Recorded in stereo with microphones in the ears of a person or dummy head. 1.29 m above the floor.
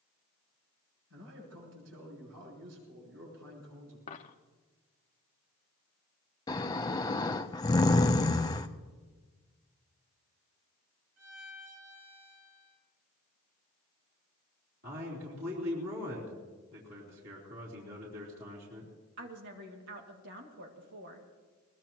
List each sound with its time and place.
1.1 s a man speaking: 85° right, 9.5 m
4.1 s a dropped coin: 35° left (ahead or behind), 0.8 m
6.5 s snoring: 15° left (ahead or behind), 0.7 m
11.2 s a violin: 75° right (ahead or behind), 5 m
14.8 s a man speaking: 55° right (ahead or behind), 3.5 m
19.2 s a woman speaking: 60° right (ahead or behind), 2.5 m